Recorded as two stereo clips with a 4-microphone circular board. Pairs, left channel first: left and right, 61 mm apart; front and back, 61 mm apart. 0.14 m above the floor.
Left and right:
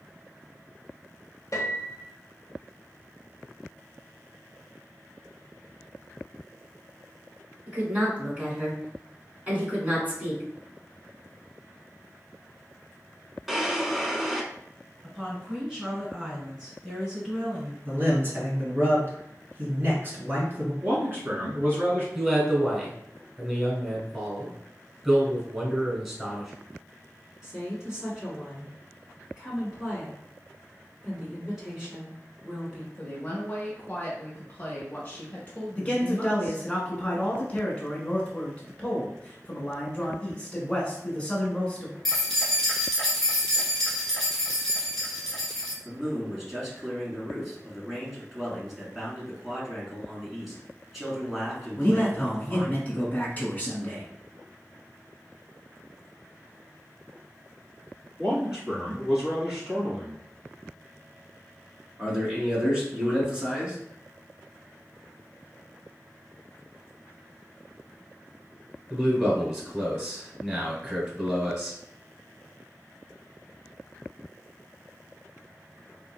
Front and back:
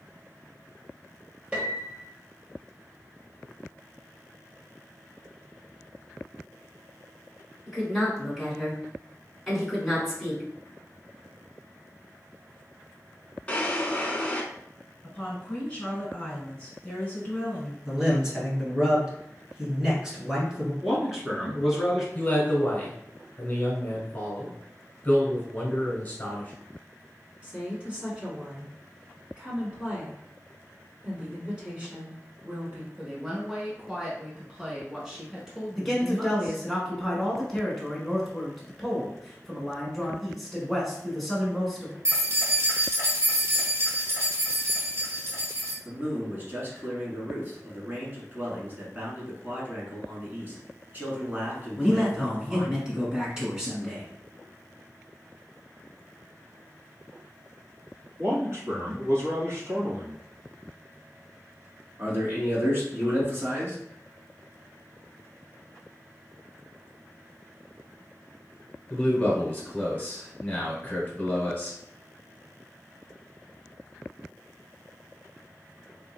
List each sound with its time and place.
1.5 s a piano: 110° left, 1.0 m
7.7 s a woman speaking: 110° right, 1.4 m
13.5 s a drawer: 10° right, 0.6 m
15.0 s a woman speaking: 35° right, 1.6 m
17.9 s a man speaking: 115° right, 1.8 m
20.8 s a man speaking: 100° right, 1.8 m
22.1 s a man speaking: 10° right, 1.2 m
27.4 s a woman speaking: 145° right, 1.5 m
33.0 s a woman speaking: 105° left, 1.1 m
35.8 s a man speaking: 85° left, 1.1 m
42.0 s keys jangling: 175° left, 1.3 m
45.9 s a man speaking: 175° right, 1.5 m
51.8 s a man speaking: 115° left, 1.5 m
58.2 s a man speaking: 165° right, 1.8 m
62.0 s a man speaking: 155° right, 1.6 m
68.9 s a man speaking: 30° right, 1.3 m